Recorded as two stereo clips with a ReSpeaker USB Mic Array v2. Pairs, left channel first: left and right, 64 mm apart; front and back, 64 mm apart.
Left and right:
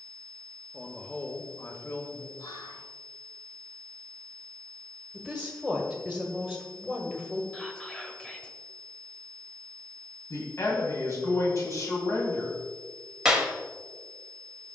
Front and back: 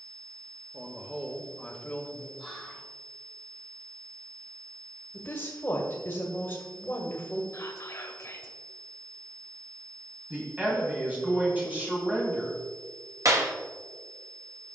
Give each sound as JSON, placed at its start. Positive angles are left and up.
{"t": 0.7, "sound": "a man speaking", "azimuth_deg": 175, "distance_m": 1.1}
{"t": 2.4, "sound": "whispering", "azimuth_deg": 95, "distance_m": 3.5}
{"t": 5.1, "sound": "a woman speaking", "azimuth_deg": 0, "distance_m": 1.4}
{"t": 7.5, "sound": "whispering", "azimuth_deg": 15, "distance_m": 1.8}
{"t": 10.3, "sound": "a man speaking", "azimuth_deg": 115, "distance_m": 3.0}
{"t": 13.2, "sound": "a clap", "azimuth_deg": -165, "distance_m": 1.2}